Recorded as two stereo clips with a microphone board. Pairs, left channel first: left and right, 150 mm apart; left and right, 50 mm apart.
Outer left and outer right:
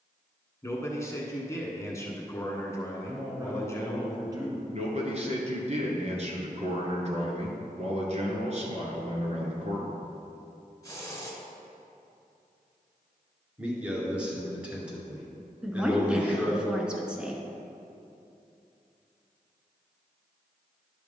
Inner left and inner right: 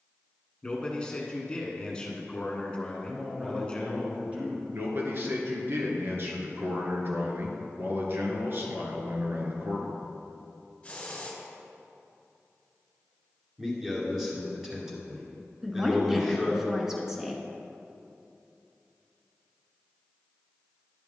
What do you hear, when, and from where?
0.6 s a man speaking: 20° left (ahead or behind), 1.3 m
3.0 s a man speaking: 25° right (ahead or behind), 2.5 m
4.7 s a man speaking: 50° right (ahead or behind), 1.7 m
10.8 s a hiss: 20° left (ahead or behind), 2 m
13.6 s a man speaking: 10° right (ahead or behind), 2.5 m
15.6 s a woman speaking: 5° right (ahead or behind), 1.2 m